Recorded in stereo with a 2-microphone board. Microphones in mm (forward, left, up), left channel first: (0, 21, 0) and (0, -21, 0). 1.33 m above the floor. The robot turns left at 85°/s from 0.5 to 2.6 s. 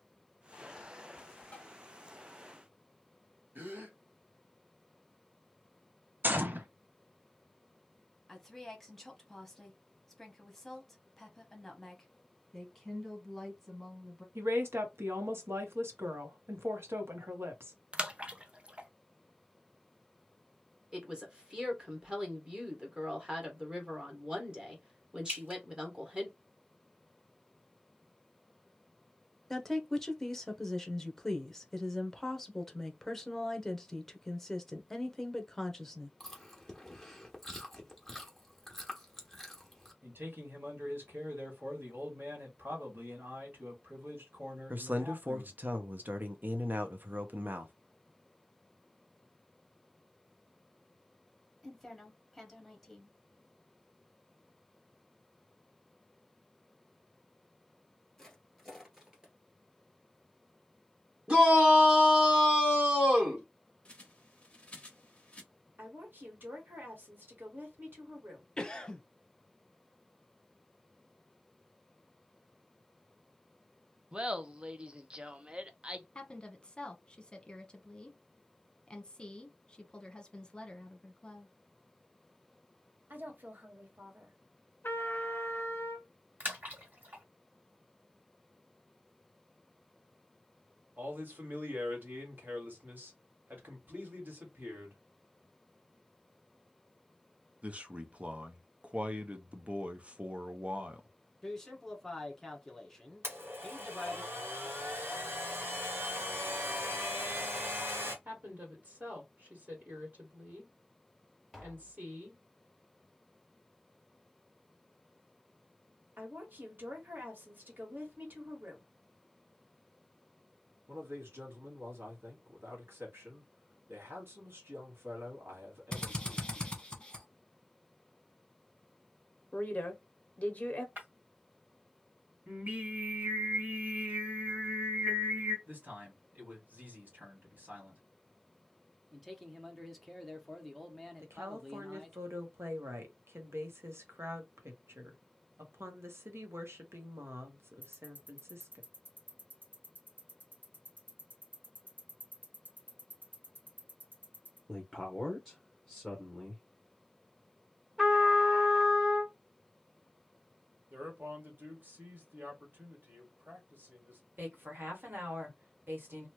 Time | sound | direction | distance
1.5 | tapping | 35° left (ahead or behind) | 1.3 m
3.5 | a gasp | 50° right (ahead or behind) | 0.9 m
6.2 | a gunshot | 45° right (ahead or behind) | 0.5 m
8.3 | a woman speaking | 5° left (ahead or behind) | 1.1 m
12.5 | a woman speaking | 5° right (ahead or behind) | 1.6 m
14.3 | a woman speaking | 80° right | 1.0 m
17.9 | a splash | 25° right (ahead or behind) | 0.5 m
20.9 | a woman speaking | 25° right (ahead or behind) | 1.3 m
25.3 | dripping | 55° right (ahead or behind) | 1.8 m
29.5 | a woman speaking | 5° left (ahead or behind) | 0.7 m
36.2 | chewing | 10° left (ahead or behind) | 1.0 m
40.0 | a man speaking | 60° right (ahead or behind) | 1.8 m
44.7 | a man speaking | 50° right (ahead or behind) | 0.6 m
51.6 | a woman speaking | 5° right (ahead or behind) | 1.2 m
58.2 | footsteps | 10° left (ahead or behind) | 1.5 m
61.3 | a shout | 25° right (ahead or behind) | 1.3 m
63.9 | a bird | 30° left (ahead or behind) | 0.9 m
65.8 | a woman speaking | 55° right (ahead or behind) | 1.6 m
68.6 | a cough | 15° left (ahead or behind) | 0.9 m
74.1 | laughter | 25° right (ahead or behind) | 0.6 m
76.2 | a woman speaking | 20° left (ahead or behind) | 0.9 m
83.1 | a woman speaking | 45° right (ahead or behind) | 1.2 m
84.8 | a trumpet | 60° left (ahead or behind) | 0.8 m
86.4 | a splash | 50° right (ahead or behind) | 1.9 m
91.0 | a man speaking | 50° right (ahead or behind) | 1.7 m
97.6 | a man speaking | 30° right (ahead or behind) | 0.6 m
101.4 | a man speaking | 5° left (ahead or behind) | 1.3 m
103.2 | a blender | 70° right (ahead or behind) | 1.2 m
108.2 | a woman speaking | 55° right (ahead or behind) | 1.6 m
111.5 | tapping | 5° right (ahead or behind) | 1.3 m
116.2 | a woman speaking | 50° right (ahead or behind) | 1.6 m
120.9 | a man speaking | 70° right (ahead or behind) | 1.6 m
125.9 | a drill | 20° left (ahead or behind) | 1.0 m
129.5 | a woman speaking | 35° left (ahead or behind) | 0.9 m
131.0 | breaking glass | 45° right (ahead or behind) | 2.0 m
132.5 | singing | 40° right (ahead or behind) | 1.7 m
135.7 | a man speaking | 50° right (ahead or behind) | 1.8 m
139.1 | a man speaking | 5° left (ahead or behind) | 0.8 m
141.2 | a woman speaking | 80° right | 0.9 m
147.8 | ticking | 50° right (ahead or behind) | 1.4 m
154.7 | a man speaking | centre (ahead or behind) | 0.7 m
158.0 | a trumpet | 5° right (ahead or behind) | 1.1 m
160.9 | a man speaking | 55° right (ahead or behind) | 1.7 m
164.4 | a woman speaking | 60° right (ahead or behind) | 1.6 m